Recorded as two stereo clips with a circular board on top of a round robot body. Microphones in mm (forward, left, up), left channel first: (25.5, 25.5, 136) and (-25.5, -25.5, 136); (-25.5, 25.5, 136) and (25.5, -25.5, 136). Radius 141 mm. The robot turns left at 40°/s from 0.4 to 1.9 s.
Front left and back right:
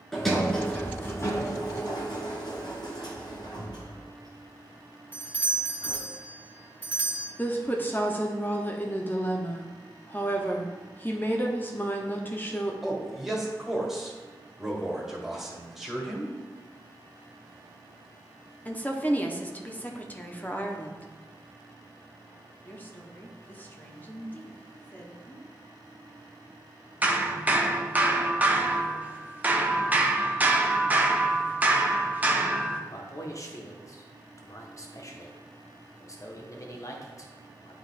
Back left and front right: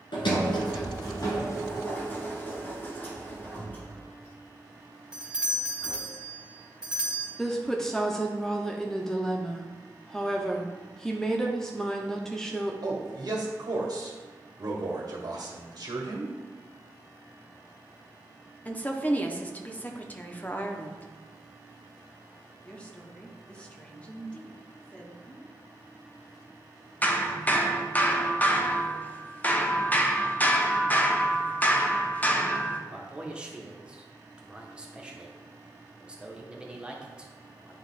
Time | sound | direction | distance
0.1 | a sliding door | 130° left | 1.1 m
5.1 | a doorbell | 110° right | 1.3 m
7.4 | a woman speaking | 60° left | 0.8 m
12.8 | a man speaking | 50° right | 1.9 m
18.6 | a woman speaking | 90° left | 0.9 m
22.6 | a woman speaking | 75° left | 1.3 m
27.0 | hammering | straight behind | 0.9 m
32.9 | a man speaking | 25° left | 1.2 m